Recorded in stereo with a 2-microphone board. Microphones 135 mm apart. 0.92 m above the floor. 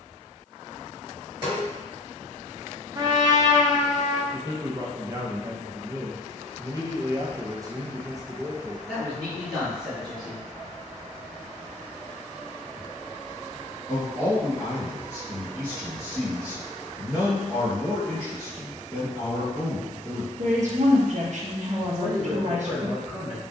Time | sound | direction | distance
1.4 | a snare drum | 35° right (ahead or behind) | 1.3 m
3.0 | a trumpet | 35° right (ahead or behind) | 0.5 m
4.3 | a man speaking | 25° right (ahead or behind) | 0.5 m
8.9 | a man speaking | 5° right (ahead or behind) | 1.4 m
13.9 | a man speaking | 20° right (ahead or behind) | 1.5 m
20.4 | a woman speaking | 60° right (ahead or behind) | 0.6 m
22.0 | a man speaking | 35° right (ahead or behind) | 0.9 m